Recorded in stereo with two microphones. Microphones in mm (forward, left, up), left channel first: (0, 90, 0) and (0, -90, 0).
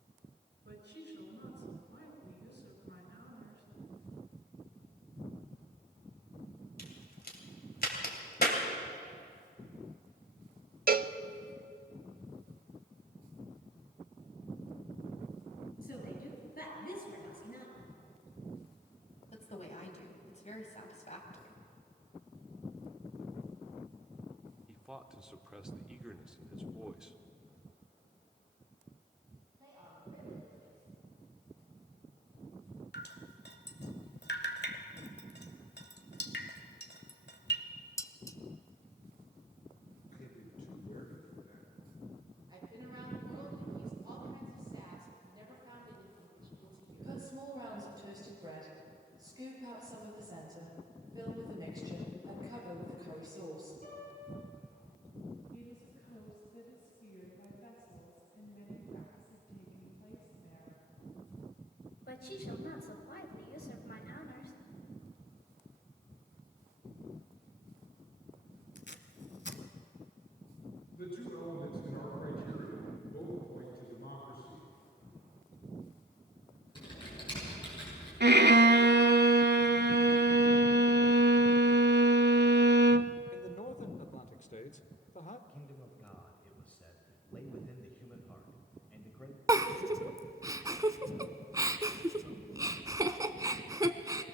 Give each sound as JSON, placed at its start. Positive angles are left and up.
{"t": 0.7, "sound": "a woman speaking", "side_deg": -75, "distance_m": 5.5}
{"t": 6.8, "sound": "a crack", "side_deg": 55, "distance_m": 3.0}
{"t": 10.9, "sound": "a cowbell", "side_deg": -55, "distance_m": 0.6}
{"t": 15.8, "sound": "a woman speaking", "side_deg": 50, "distance_m": 7.0}
{"t": 19.3, "sound": "a woman speaking", "side_deg": 40, "distance_m": 3.0}
{"t": 24.7, "sound": "a man speaking", "side_deg": -5, "distance_m": 1.1}
{"t": 29.6, "sound": "a woman speaking", "side_deg": -20, "distance_m": 4.5}
{"t": 32.9, "sound": "dripping", "side_deg": 70, "distance_m": 1.3}
{"t": 38.0, "sound": "dishes clattering", "side_deg": 15, "distance_m": 0.7}
{"t": 40.1, "sound": "a man speaking", "side_deg": 45, "distance_m": 5.5}
{"t": 42.5, "sound": "a woman speaking", "side_deg": -25, "distance_m": 7.5}
{"t": 47.0, "sound": "a woman speaking", "side_deg": -20, "distance_m": 8.5}
{"t": 53.8, "sound": "a piano", "side_deg": 50, "distance_m": 7.5}
{"t": 55.5, "sound": "a woman speaking", "side_deg": 50, "distance_m": 4.0}
{"t": 62.1, "sound": "a woman speaking", "side_deg": 60, "distance_m": 3.0}
{"t": 68.8, "sound": "tape being pulled", "side_deg": 75, "distance_m": 1.0}
{"t": 70.9, "sound": "a man speaking", "side_deg": 60, "distance_m": 5.0}
{"t": 76.8, "sound": "typing on a keyboard", "side_deg": 25, "distance_m": 6.0}
{"t": 78.2, "sound": "a violin", "side_deg": -70, "distance_m": 0.7}
{"t": 83.3, "sound": "a man speaking", "side_deg": 40, "distance_m": 1.0}
{"t": 85.5, "sound": "a man speaking", "side_deg": 10, "distance_m": 2.0}
{"t": 89.5, "sound": "a giggle", "side_deg": -20, "distance_m": 0.8}